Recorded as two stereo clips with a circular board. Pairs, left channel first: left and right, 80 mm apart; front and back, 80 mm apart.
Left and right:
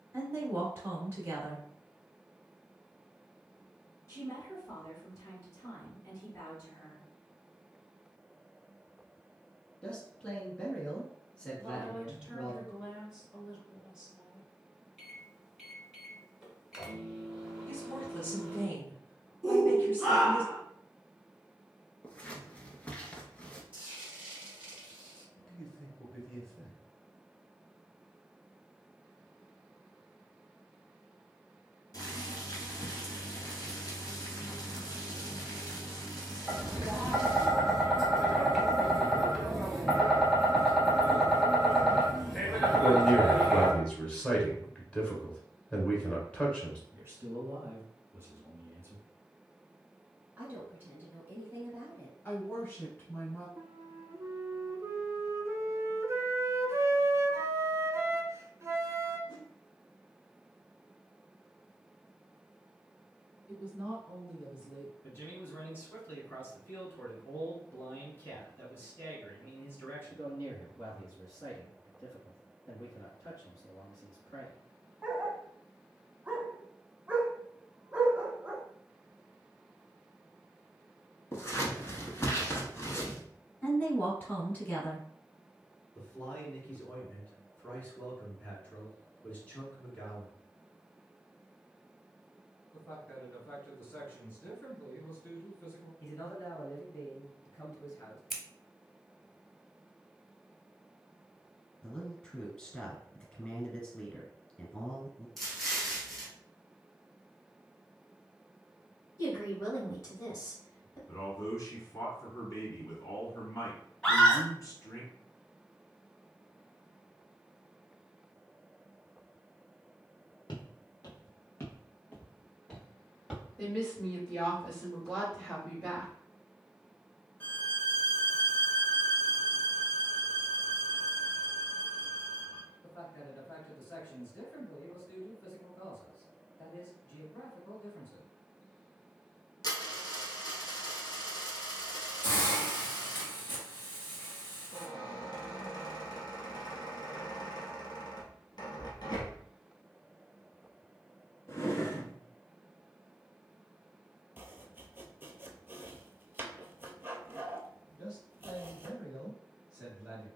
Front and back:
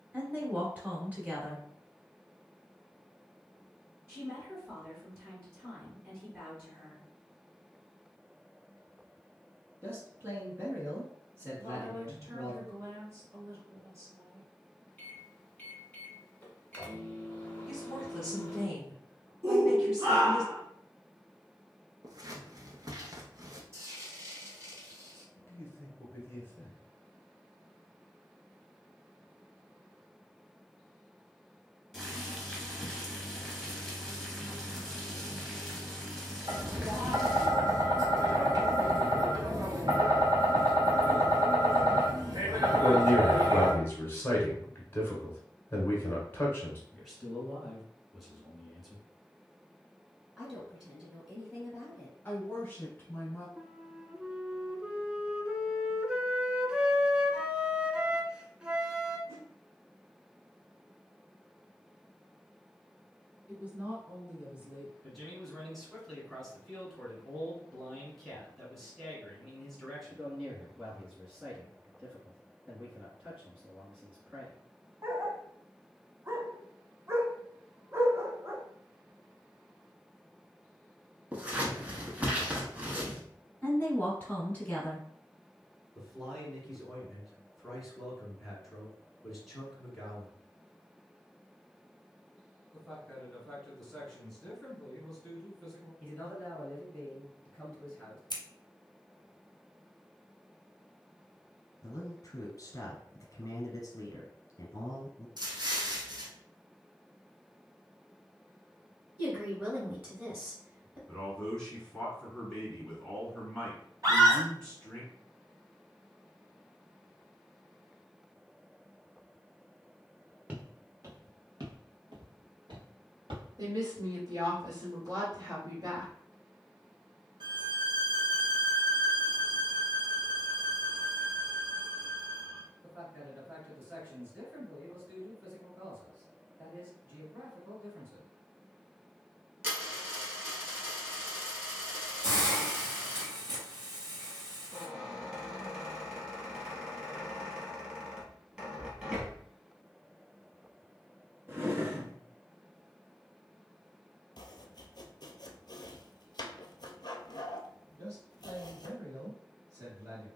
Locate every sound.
0.1 s a woman speaking: 130° right, 1.7 m
4.1 s a woman speaking: 130° left, 1.8 m
9.8 s a man speaking: 155° left, 1.3 m
11.6 s a woman speaking: 165° right, 1.6 m
15.0 s a microwave: 20° right, 0.9 m
17.7 s a woman speaking: 115° left, 1.7 m
19.4 s a shout: 175° right, 1.6 m
22.0 s scissors: 160° left, 0.8 m
23.7 s frying: 155° right, 1.7 m
25.4 s a man speaking: 15° left, 1.1 m
31.9 s boiling: 90° left, 1.3 m
36.5 s tapping: straight behind, 1.1 m
42.7 s a man speaking: 25° left, 1.2 m
46.9 s a man speaking: 95° right, 1.2 m
50.4 s a woman speaking: 100° right, 1.7 m
52.2 s a woman speaking: 45° left, 1.3 m
53.6 s a flute: 110° right, 0.5 m
59.3 s a whoosh: 120° left, 1.5 m
63.5 s a woman speaking: 135° right, 1.2 m
65.0 s a man speaking: 85° left, 1.4 m
70.1 s a man speaking: 105° left, 1.9 m
75.0 s a dog barking: 150° right, 0.6 m
81.3 s scissors: 120° left, 0.9 m
83.6 s a woman speaking: 50° left, 1.4 m
86.0 s a man speaking: 100° left, 1.4 m
92.7 s a man speaking: 80° left, 1.6 m
96.0 s a man speaking: 75° left, 1.3 m
98.3 s scissors: straight ahead, 0.8 m
101.8 s a man speaking: 10° left, 1.4 m
105.4 s an explosion: straight behind, 1.2 m
109.2 s a woman speaking: 120° left, 2.0 m
111.1 s a man speaking: 85° left, 1.6 m
114.0 s a scream: 165° left, 1.8 m
120.5 s footsteps: 110° left, 1.0 m; by 123.5 s 175° right, 1.6 m
123.6 s a woman speaking: 165° left, 2.0 m
127.4 s a violin: 160° left, 0.7 m
132.8 s a man speaking: 135° left, 1.6 m
139.6 s a dropped coin: 120° left, 1.3 m
142.2 s a hiss: 150° left, 1.7 m
144.7 s a squeak: 105° left, 1.5 m
151.5 s a drawer: 130° left, 0.9 m
154.4 s chopping: 25° right, 0.5 m
158.0 s a man speaking: 165° right, 1.9 m